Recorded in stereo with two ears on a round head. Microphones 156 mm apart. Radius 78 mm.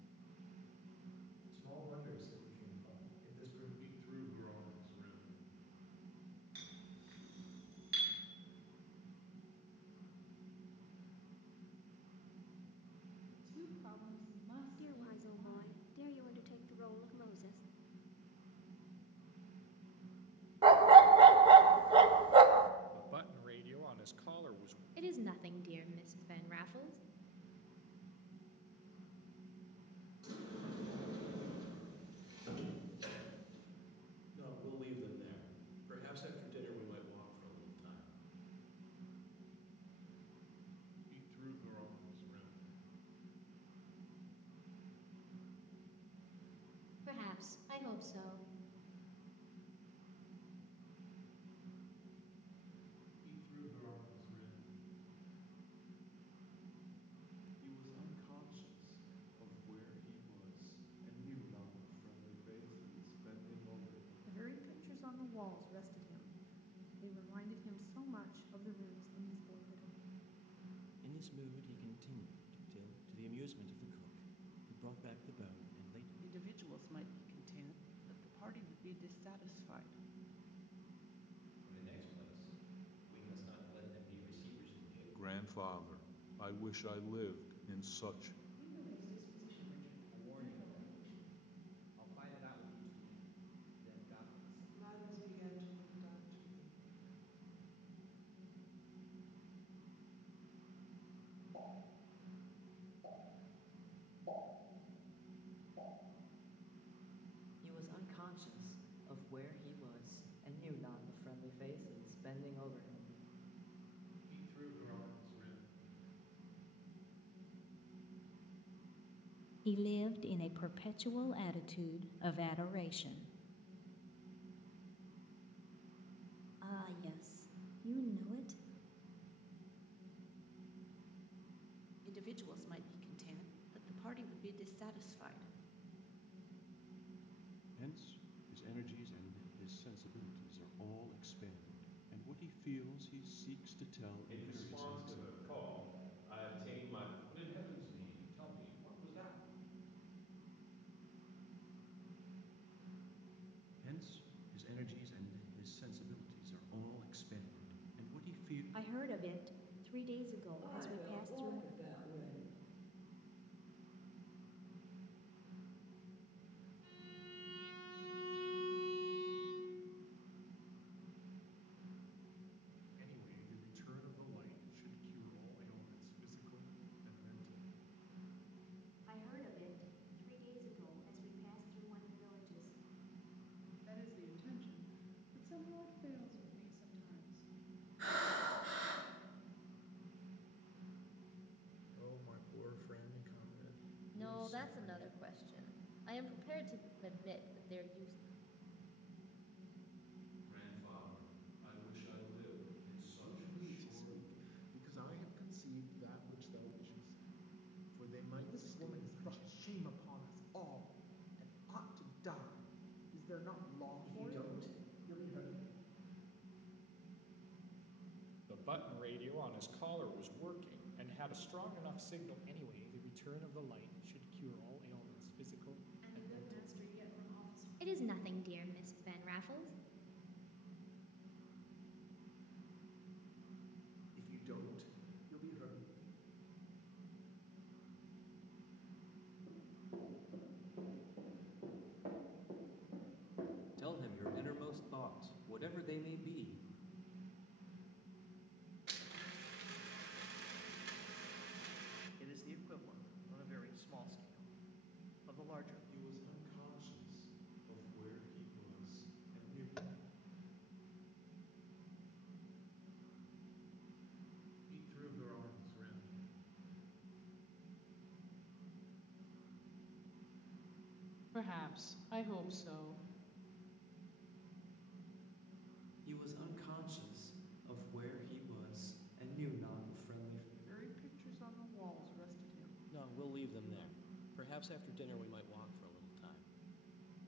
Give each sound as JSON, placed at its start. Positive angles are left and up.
{"t": 1.5, "sound": "a man speaking", "side_deg": -65, "distance_m": 9.0}
{"t": 3.8, "sound": "a man speaking", "side_deg": -60, "distance_m": 4.0}
{"t": 6.5, "sound": "a clink", "side_deg": -60, "distance_m": 7.5}
{"t": 13.3, "sound": "a woman speaking", "side_deg": -25, "distance_m": 1.4}
{"t": 14.8, "sound": "a woman speaking", "side_deg": 70, "distance_m": 0.6}
{"t": 20.6, "sound": "a dog barking", "side_deg": -30, "distance_m": 0.8}
{"t": 22.9, "sound": "a man speaking", "side_deg": -65, "distance_m": 0.6}
{"t": 25.0, "sound": "a woman speaking", "side_deg": -50, "distance_m": 0.9}
{"t": 30.2, "sound": "a sliding door", "side_deg": -25, "distance_m": 3.5}
{"t": 34.4, "sound": "a man speaking", "side_deg": -60, "distance_m": 4.0}
{"t": 41.1, "sound": "a man speaking", "side_deg": -45, "distance_m": 1.8}
{"t": 47.1, "sound": "a woman speaking", "side_deg": -40, "distance_m": 1.6}
{"t": 53.2, "sound": "a man speaking", "side_deg": 20, "distance_m": 4.5}
{"t": 57.6, "sound": "a man speaking", "side_deg": -10, "distance_m": 2.5}
{"t": 64.3, "sound": "a woman speaking", "side_deg": -15, "distance_m": 1.3}
{"t": 71.0, "sound": "a man speaking", "side_deg": -40, "distance_m": 0.8}
{"t": 76.2, "sound": "a woman speaking", "side_deg": -10, "distance_m": 0.8}
{"t": 81.7, "sound": "a man speaking", "side_deg": -45, "distance_m": 5.0}
{"t": 85.2, "sound": "a man speaking", "side_deg": 20, "distance_m": 0.6}
{"t": 88.6, "sound": "a woman speaking", "side_deg": -30, "distance_m": 6.0}
{"t": 90.1, "sound": "a man speaking", "side_deg": -45, "distance_m": 1.5}
{"t": 94.7, "sound": "a woman speaking", "side_deg": -15, "distance_m": 4.5}
{"t": 101.5, "sound": "a pop", "side_deg": -60, "distance_m": 6.5}
{"t": 107.6, "sound": "a man speaking", "side_deg": -10, "distance_m": 1.8}
{"t": 114.3, "sound": "a man speaking", "side_deg": -80, "distance_m": 5.5}
{"t": 119.7, "sound": "a woman speaking", "side_deg": 30, "distance_m": 0.5}
{"t": 126.6, "sound": "a woman speaking", "side_deg": -20, "distance_m": 1.1}
{"t": 132.1, "sound": "a woman speaking", "side_deg": -5, "distance_m": 1.5}
{"t": 137.8, "sound": "a man speaking", "side_deg": 35, "distance_m": 0.6}
{"t": 144.3, "sound": "a man speaking", "side_deg": -20, "distance_m": 5.0}
{"t": 147.3, "sound": "a man speaking", "side_deg": -75, "distance_m": 7.5}
{"t": 153.8, "sound": "a man speaking", "side_deg": -70, "distance_m": 1.0}
{"t": 158.7, "sound": "a woman speaking", "side_deg": -30, "distance_m": 1.2}
{"t": 160.6, "sound": "a woman speaking", "side_deg": -10, "distance_m": 4.5}
{"t": 166.8, "sound": "a violin", "side_deg": -85, "distance_m": 4.5}
{"t": 173.0, "sound": "a man speaking", "side_deg": -85, "distance_m": 2.0}
{"t": 179.1, "sound": "a woman speaking", "side_deg": -15, "distance_m": 3.0}
{"t": 183.9, "sound": "a woman speaking", "side_deg": -10, "distance_m": 3.5}
{"t": 188.0, "sound": "breathing", "side_deg": -80, "distance_m": 5.0}
{"t": 191.9, "sound": "a man speaking", "side_deg": 60, "distance_m": 0.8}
{"t": 194.1, "sound": "a woman speaking", "side_deg": -5, "distance_m": 1.0}
{"t": 200.4, "sound": "a man speaking", "side_deg": -65, "distance_m": 9.5}
{"t": 203.2, "sound": "a man speaking", "side_deg": -80, "distance_m": 1.9}
{"t": 208.5, "sound": "a woman speaking", "side_deg": 20, "distance_m": 1.1}
{"t": 214.0, "sound": "a man speaking", "side_deg": -30, "distance_m": 3.5}
{"t": 218.5, "sound": "a man speaking", "side_deg": -40, "distance_m": 1.3}
{"t": 222.5, "sound": "a man speaking", "side_deg": -35, "distance_m": 0.9}
{"t": 226.0, "sound": "a woman speaking", "side_deg": -65, "distance_m": 3.0}
{"t": 227.8, "sound": "a woman speaking", "side_deg": -50, "distance_m": 1.1}
{"t": 234.2, "sound": "a man speaking", "side_deg": -85, "distance_m": 3.0}
{"t": 239.5, "sound": "running footsteps", "side_deg": -45, "distance_m": 6.5}
{"t": 243.8, "sound": "a man speaking", "side_deg": 25, "distance_m": 1.4}
{"t": 248.9, "sound": "a blender", "side_deg": -65, "distance_m": 1.2}
{"t": 252.2, "sound": "a man speaking", "side_deg": -10, "distance_m": 1.8}
{"t": 255.9, "sound": "a man speaking", "side_deg": -75, "distance_m": 4.5}
{"t": 259.8, "sound": "tapping", "side_deg": 5, "distance_m": 0.8}
{"t": 264.7, "sound": "a man speaking", "side_deg": -15, "distance_m": 4.0}
{"t": 271.3, "sound": "a woman speaking", "side_deg": -5, "distance_m": 1.4}
{"t": 276.1, "sound": "a man speaking", "side_deg": -85, "distance_m": 2.5}
{"t": 280.6, "sound": "a woman speaking", "side_deg": 0, "distance_m": 2.5}
{"t": 282.9, "sound": "a man speaking", "side_deg": 30, "distance_m": 0.7}